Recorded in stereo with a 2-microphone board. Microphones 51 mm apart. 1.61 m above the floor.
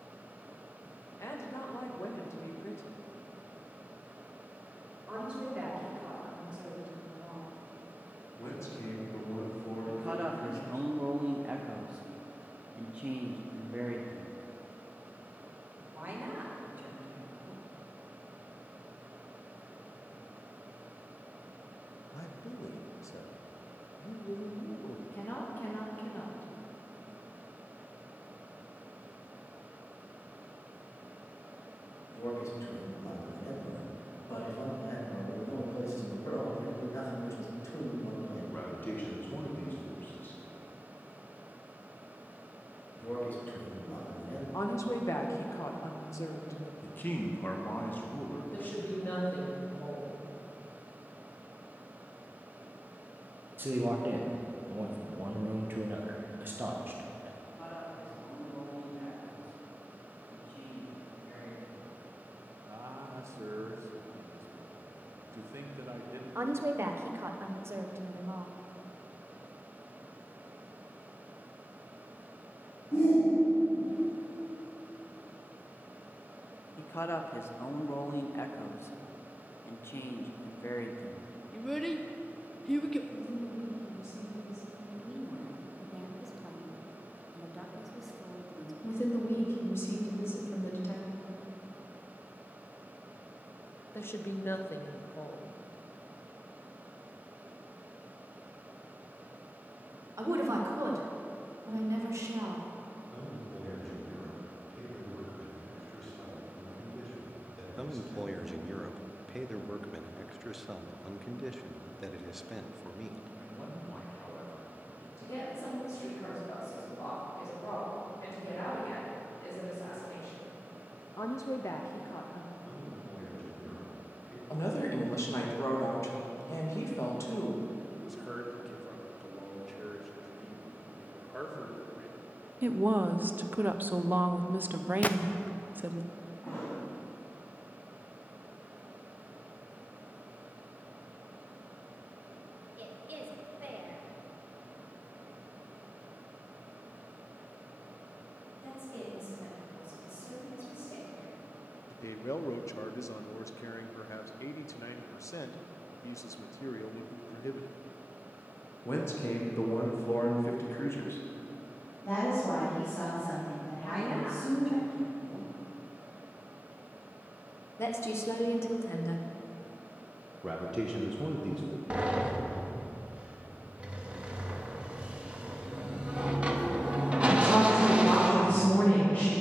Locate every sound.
1.2 s a woman speaking: 60° left (ahead or behind), 1.5 m
5.1 s a woman speaking: 25° right (ahead or behind), 3.5 m
8.4 s a man speaking: 75° left (ahead or behind), 3 m
9.9 s a man speaking: 20° right (ahead or behind), 0.8 m
15.9 s a woman speaking: 35° right (ahead or behind), 2 m
22.1 s a man speaking: 80° left, 0.9 m
25.1 s a woman speaking: 45° left (ahead or behind), 1.5 m
32.1 s a man speaking: 85° left, 3 m
38.5 s a man speaking: 40° left (ahead or behind), 1.5 m
43.0 s a man speaking: 35° left (ahead or behind), 3 m
44.5 s a woman speaking: 80° left, 1.3 m
46.8 s a man speaking: 40° left (ahead or behind), 1.1 m
48.5 s a woman speaking: 40° left (ahead or behind), 3 m
53.6 s a man speaking: 45° right (ahead or behind), 1.1 m
57.4 s a man speaking: 40° left (ahead or behind), 4 m
62.7 s a man speaking: 65° right (ahead or behind), 1.2 m
66.3 s a woman speaking: 55° right (ahead or behind), 1.0 m
72.9 s a shout: 65° left (ahead or behind), 3 m
76.8 s a man speaking: 55° left (ahead or behind), 0.8 m
81.5 s a child speaking: 5° left (ahead or behind), 0.5 m
83.1 s a woman speaking: 65° left (ahead or behind), 2 m
84.9 s a woman speaking: centre (ahead or behind), 1.7 m
88.8 s a woman speaking: 55° left (ahead or behind), 2 m
93.9 s a woman speaking: 50° left (ahead or behind), 0.8 m
100.2 s a woman speaking: 80° right, 1.6 m
103.1 s a man speaking: 5° left (ahead or behind), 4 m
107.8 s a man speaking: 5° right (ahead or behind), 0.7 m
113.4 s a man speaking: 35° left (ahead or behind), 2.5 m
115.2 s a woman speaking: 75° left (ahead or behind), 3.5 m
121.2 s a woman speaking: 85° left, 0.6 m
122.7 s a man speaking: 20° left (ahead or behind), 1.8 m
124.5 s a woman speaking: 70° left (ahead or behind), 1.8 m
127.9 s a man speaking: 5° right (ahead or behind), 1.5 m
132.6 s a woman speaking: 40° right (ahead or behind), 0.6 m
135.0 s a gunshot: 30° left (ahead or behind), 0.5 m
136.4 s a thud: 45° left (ahead or behind), 5 m
142.8 s a woman speaking: 35° right (ahead or behind), 1.4 m
148.6 s a woman speaking: 50° left (ahead or behind), 4 m
151.9 s a man speaking: 80° left, 0.7 m
158.8 s a man speaking: 55° left (ahead or behind), 1.1 m
162.1 s a woman speaking: 60° left (ahead or behind), 2.5 m
163.8 s a woman speaking: 5° right (ahead or behind), 1.5 m
167.8 s a woman speaking: 60° left (ahead or behind), 1.4 m
170.4 s a man speaking: 10° right (ahead or behind), 1.0 m
171.9 s a sliding door: 25° right (ahead or behind), 1.1 m
177.3 s a woman speaking: 40° left (ahead or behind), 2 m